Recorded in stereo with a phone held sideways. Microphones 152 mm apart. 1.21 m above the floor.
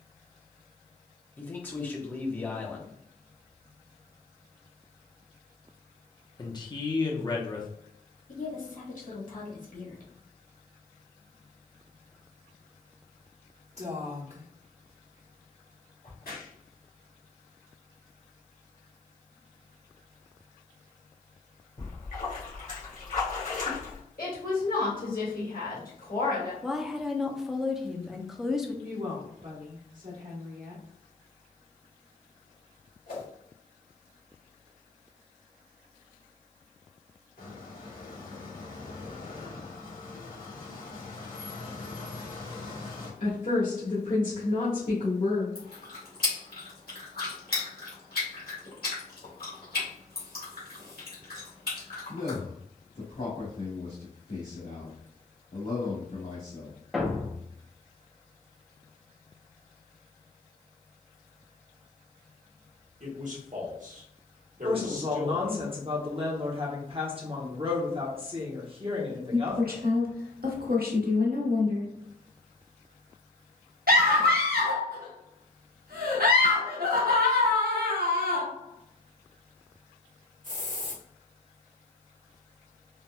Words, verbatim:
He thinks we should leave the island. And he and Redruth. He gave a savage little tug at his beard. Dog. It was not as if he had Cora. Why had I not followed him and closed with you? Won't, Bunny, said Henriette. At first, the prince could not speak a word. No, the proper thing was to face it out, alone for myself. It was false. There was still all nonsense about the landlord having passed him on the road without seeing or hearing anything of it. Poor child, of course you do, and no wonder.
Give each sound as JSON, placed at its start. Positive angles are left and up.
{"t": 1.4, "sound": "a man speaking", "side_deg": 10, "distance_m": 0.8}
{"t": 6.4, "sound": "a man speaking", "side_deg": 30, "distance_m": 0.6}
{"t": 8.3, "sound": "a woman speaking", "side_deg": 60, "distance_m": 1.2}
{"t": 13.8, "sound": "a woman speaking", "side_deg": -50, "distance_m": 0.8}
{"t": 16.0, "sound": "a crack", "side_deg": 75, "distance_m": 1.6}
{"t": 21.8, "sound": "a splash", "side_deg": 65, "distance_m": 1.8}
{"t": 24.2, "sound": "a woman speaking", "side_deg": 70, "distance_m": 1.6}
{"t": 26.6, "sound": "a woman speaking", "side_deg": -5, "distance_m": 0.5}
{"t": 28.8, "sound": "a woman speaking", "side_deg": -65, "distance_m": 1.1}
{"t": 33.1, "sound": "a whoosh", "side_deg": 80, "distance_m": 1.7}
{"t": 37.4, "sound": "a squeak", "side_deg": 75, "distance_m": 1.6}
{"t": 43.2, "sound": "a woman speaking", "side_deg": 65, "distance_m": 1.4}
{"t": 45.5, "sound": "chewing", "side_deg": 85, "distance_m": 1.5}
{"t": 52.1, "sound": "a man speaking", "side_deg": 90, "distance_m": 1.3}
{"t": 56.9, "sound": "a thud", "side_deg": 0, "distance_m": 0.6}
{"t": 63.0, "sound": "a man speaking", "side_deg": -60, "distance_m": 1.2}
{"t": 64.6, "sound": "a woman speaking", "side_deg": -40, "distance_m": 0.8}
{"t": 69.3, "sound": "a woman speaking", "side_deg": -80, "distance_m": 1.1}
{"t": 73.9, "sound": "a scream", "side_deg": -80, "distance_m": 1.0}
{"t": 80.4, "sound": "a hiss", "side_deg": -55, "distance_m": 1.3}